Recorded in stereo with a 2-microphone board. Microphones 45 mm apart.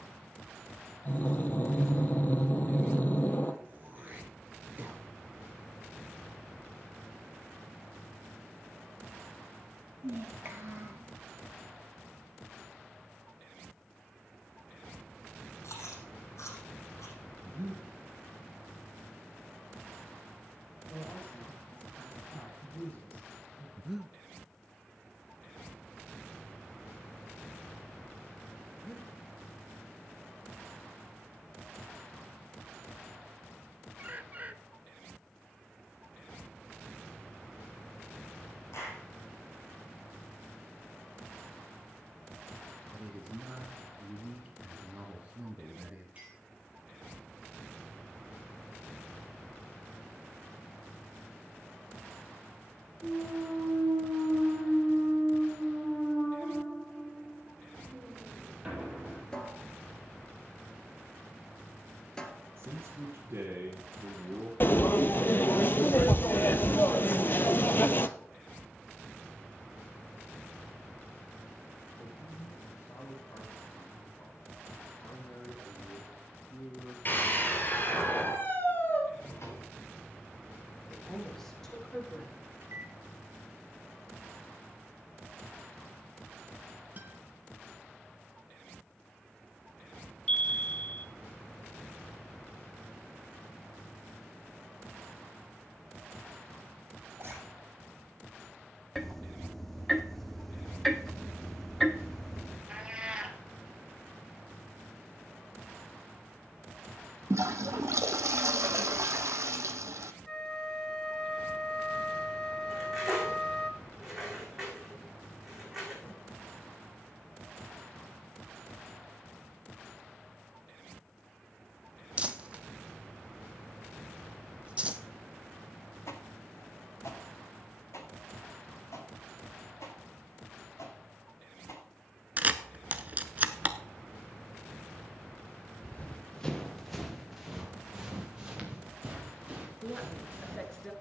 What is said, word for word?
Addirittura Unique è il nuovo Phone Delivery. Since which day the war... Cohesion of solid particles involved the primary ideas of computer science. It almost took her breath. Gluttony affects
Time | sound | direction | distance
1.1 | breathing | 40° left (ahead or behind) | 1.3 m
3.6 | throat clearing | 35° right (ahead or behind) | 2.5 m
10.0 | a child speaking | 55° right (ahead or behind) | 1.4 m
15.6 | chewing | 75° left (ahead or behind) | 6 m
17.4 | breathing | 50° right (ahead or behind) | 2.5 m
20.9 | a man speaking | 30° left (ahead or behind) | 5.5 m
23.8 | breathing | 10° right (ahead or behind) | 0.5 m
28.8 | breathing | 5° left (ahead or behind) | 1.8 m
34.0 | a bird | 35° right (ahead or behind) | 0.7 m
38.7 | a clap | 65° left (ahead or behind) | 4.5 m
42.9 | a man speaking | 20° right (ahead or behind) | 1.7 m
46.1 | a clink | 25° right (ahead or behind) | 5 m
53.0 | a clunk | 20° right (ahead or behind) | 5 m
59.3 | a cupboard door | 15° left (ahead or behind) | 2.0 m
62.6 | a man speaking | 45° right (ahead or behind) | 2.5 m
64.6 | frying | 50° left (ahead or behind) | 0.5 m
72.0 | a man speaking | 70° left (ahead or behind) | 5 m
77.0 | a scream | 40° left (ahead or behind) | 3 m
79.1 | a drawer | 60° left (ahead or behind) | 5.5 m
80.9 | a woman speaking | 10° left (ahead or behind) | 5 m
82.6 | a microwave | 60° right (ahead or behind) | 1.9 m
87.0 | a guitar | 35° right (ahead or behind) | 1.3 m
90.3 | a chime | 25° left (ahead or behind) | 1.2 m
97.2 | a zipper | 55° right (ahead or behind) | 3.5 m
99.0 | ticking | 5° left (ahead or behind) | 1.0 m
102.7 | a cat meowing | 20° right (ahead or behind) | 1.6 m
107.3 | a toilet flushing | 80° right | 0.8 m
110.3 | a flute | 10° left (ahead or behind) | 1.7 m
112.7 | cutlery clinking | 5° right (ahead or behind) | 5.5 m
116.0 | a snare drum | 30° left (ahead or behind) | 8 m
122.2 | crumpling | 25° right (ahead or behind) | 0.8 m
126.1 | footsteps | 75° left (ahead or behind) | 2 m
132.4 | a camera shutter | 35° right (ahead or behind) | 0.7 m
135.8 | running footsteps | 30° left (ahead or behind) | 1.6 m
139.8 | a woman speaking | 10° left (ahead or behind) | 1.6 m